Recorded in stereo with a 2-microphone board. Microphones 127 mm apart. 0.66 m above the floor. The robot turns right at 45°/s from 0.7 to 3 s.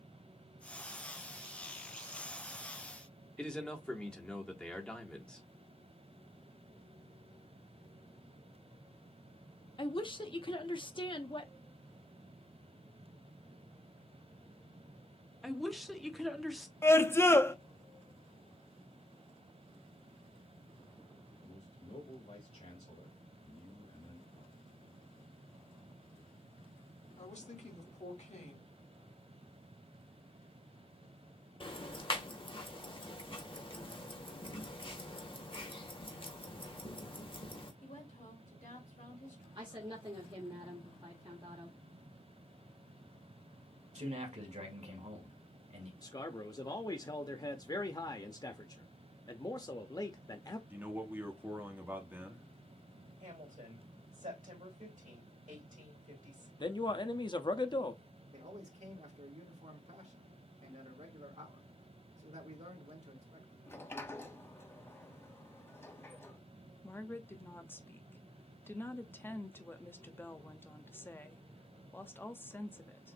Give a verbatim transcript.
It is enough for me to know that they are diamonds. I wish that you could understand what... I wish that you could understand... Most noble Vice-Chancellor, you and then... I was thinking of poor Cain. I said nothing of him, madam, replied Count Otto. Soon after, the dragon came home, and the Scarboroughs have always held their heads very high in Staffordshire, and more so of late than ever. You know what we were quarreling about then? Hamilton, September fifteenth, eighteen fifty-six. Then you are enemies of Ruggedo. They always came after a uniform fashion, and at a regular hour, so that we learned when to expect them. Margaret did not speak. Did not attend to what Mister Bell went on to say, lost all sense of it,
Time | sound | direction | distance
3.4 | a man speaking | 5° left (ahead or behind) | 1.4 m
9.8 | a woman speaking | 40° left (ahead or behind) | 0.8 m
15.4 | a woman speaking | centre (ahead or behind) | 1.0 m
16.8 | a scream | 20° left (ahead or behind) | 0.6 m
21.4 | a man speaking | 60° left (ahead or behind) | 3.5 m
27.2 | a woman speaking | 60° left (ahead or behind) | 1.9 m
31.6 | ticking | 40° left (ahead or behind) | 1.0 m
37.8 | a woman speaking | 70° left (ahead or behind) | 2.5 m
39.5 | a woman speaking | 35° right (ahead or behind) | 1.2 m
44.0 | a man speaking | 60° right (ahead or behind) | 2 m
46.0 | a man speaking | 30° left (ahead or behind) | 0.6 m
50.7 | a man speaking | 15° right (ahead or behind) | 1.0 m
53.2 | a woman speaking | 65° right (ahead or behind) | 2.5 m
56.6 | a man speaking | 35° left (ahead or behind) | 0.6 m
58.3 | a man speaking | 60° right (ahead or behind) | 2 m
63.7 | a sliding door | 20° left (ahead or behind) | 0.8 m
66.8 | a woman speaking | 15° left (ahead or behind) | 0.6 m